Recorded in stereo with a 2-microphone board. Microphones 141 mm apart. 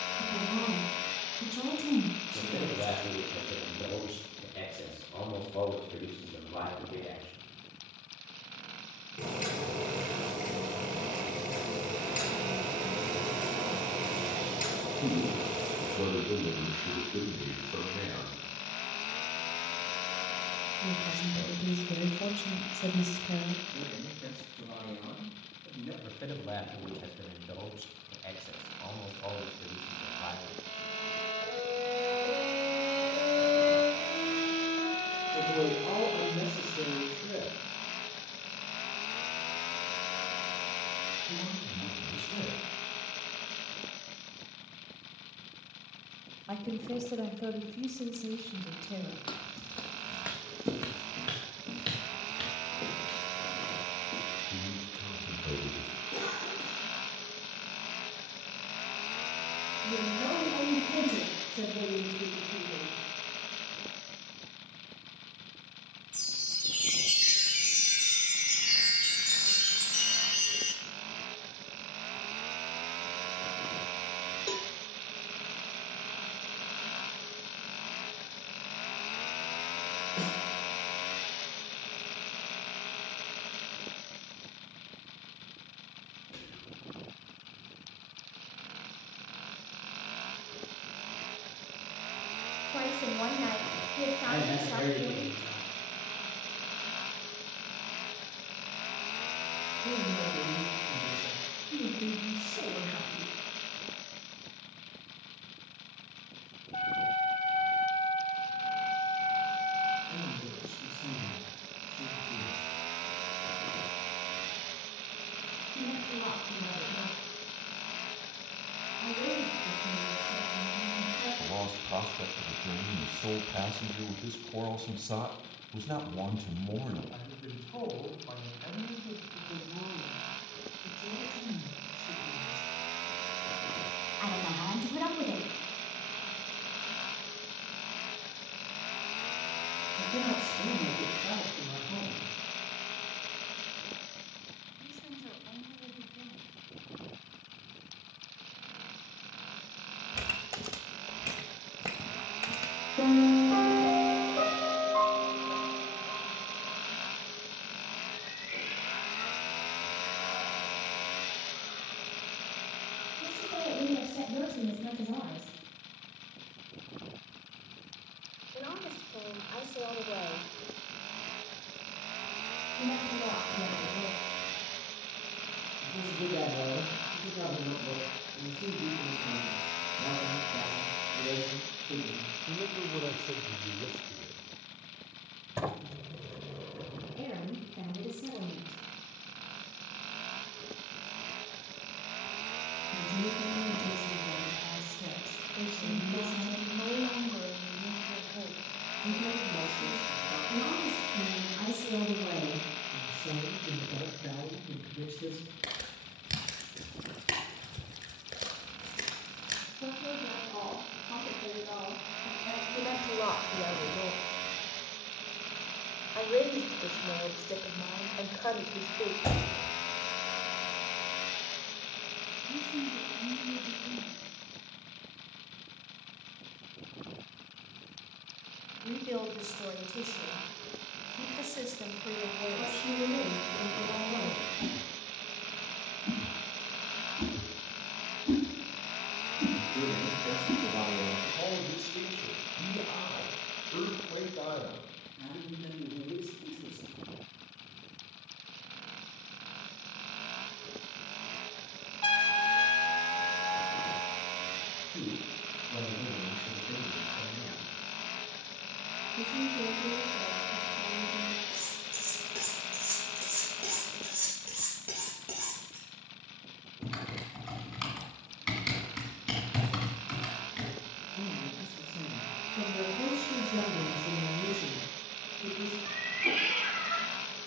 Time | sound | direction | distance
0.2 | a woman speaking | centre (ahead or behind) | 4.5 m
2.3 | a man speaking | 20° left (ahead or behind) | 6.5 m
9.2 | boiling | 65° left (ahead or behind) | 4.5 m
15.0 | a man speaking | 25° right (ahead or behind) | 4.5 m
20.8 | a woman speaking | 50° left (ahead or behind) | 1.2 m
23.7 | a man speaking | 5° right (ahead or behind) | 6.5 m
26.0 | a man speaking | 15° left (ahead or behind) | 1.9 m
30.6 | a violin | 50° left (ahead or behind) | 1.9 m
35.3 | a woman speaking | 5° left (ahead or behind) | 6.5 m
41.3 | a man speaking | 40° left (ahead or behind) | 2.5 m
46.5 | a woman speaking | 25° right (ahead or behind) | 1.5 m
49.3 | footsteps | 35° left (ahead or behind) | 0.9 m
54.5 | a man speaking | 55° right (ahead or behind) | 2 m
56.1 | a cough | 50° right (ahead or behind) | 7.5 m
59.8 | a woman speaking | 10° right (ahead or behind) | 5.5 m
66.1 | a chime | 70° left (ahead or behind) | 1.6 m
74.5 | a cowbell | 25° left (ahead or behind) | 0.9 m
80.2 | a snare drum | 75° right (ahead or behind) | 3 m
86.3 | whispering | 20° left (ahead or behind) | 1.6 m
92.7 | a woman speaking | 15° left (ahead or behind) | 1.9 m
94.2 | a man speaking | 20° left (ahead or behind) | 5.5 m
99.8 | a man speaking | centre (ahead or behind) | 7 m
106.7 | a trumpet | 50° left (ahead or behind) | 1.2 m
110.1 | a man speaking | 10° left (ahead or behind) | 6.5 m
115.8 | a woman speaking | 60° left (ahead or behind) | 4 m
121.4 | a man speaking | 30° right (ahead or behind) | 1.3 m
127.1 | a man speaking | 30° left (ahead or behind) | 2.5 m
129.3 | a woman speaking | 65° right (ahead or behind) | 4.5 m
134.2 | a woman speaking | 5° right (ahead or behind) | 2.5 m
140.0 | a man speaking | 10° left (ahead or behind) | 7 m
144.8 | a woman speaking | 25° left (ahead or behind) | 1.0 m
150.1 | a pop | 25° right (ahead or behind) | 0.9 m
153.0 | a piano | 25° left (ahead or behind) | 6 m
158.1 | a cat meowing | 45° left (ahead or behind) | 5 m
163.2 | a woman speaking | 45° left (ahead or behind) | 5.5 m
168.5 | a woman speaking | 30° left (ahead or behind) | 1.0 m
172.8 | a woman speaking | 50° left (ahead or behind) | 2 m
175.8 | a man speaking | 40° right (ahead or behind) | 4 m
182.5 | a man speaking | 25° right (ahead or behind) | 1.0 m
185.6 | a sliding door | 20° right (ahead or behind) | 0.7 m
187.2 | a woman speaking | 35° right (ahead or behind) | 6 m
192.9 | a woman speaking | 45° right (ahead or behind) | 2.5 m
195.6 | a woman speaking | 35° right (ahead or behind) | 1.2 m
199.0 | a woman speaking | 35° right (ahead or behind) | 3 m
200.5 | a woman speaking | 45° right (ahead or behind) | 4 m
202.9 | a man speaking | 15° left (ahead or behind) | 5 m
205.6 | crumpling | 75° right (ahead or behind) | 1.7 m
209.8 | a woman speaking | 5° left (ahead or behind) | 6 m
212.7 | a woman speaking | 25° left (ahead or behind) | 1.2 m
219.2 | a door slam | 25° left (ahead or behind) | 1.6 m
222.5 | a woman speaking | 50° right (ahead or behind) | 4.5 m
228.8 | a woman speaking | 25° right (ahead or behind) | 2.0 m
232.6 | a woman speaking | 70° right (ahead or behind) | 3 m
234.6 | a whoosh | 50° right (ahead or behind) | 2.5 m
239.7 | a man speaking | centre (ahead or behind) | 6 m
241.2 | a man speaking | 45° left (ahead or behind) | 2 m
245.2 | a man speaking | 10° left (ahead or behind) | 6 m
252.0 | a trumpet | 35° left (ahead or behind) | 1.7 m
254.9 | a man speaking | 10° left (ahead or behind) | 2 m
259.2 | a woman speaking | 45° right (ahead or behind) | 4 m
261.5 | cutlery clinking | 15° right (ahead or behind) | 4.5 m
266.8 | typing on a keyboard | 5° left (ahead or behind) | 2.5 m
271.1 | a man speaking | 30° right (ahead or behind) | 5 m
272.6 | a woman speaking | 40° right (ahead or behind) | 4 m
275.9 | a cat meowing | 70° right (ahead or behind) | 0.8 m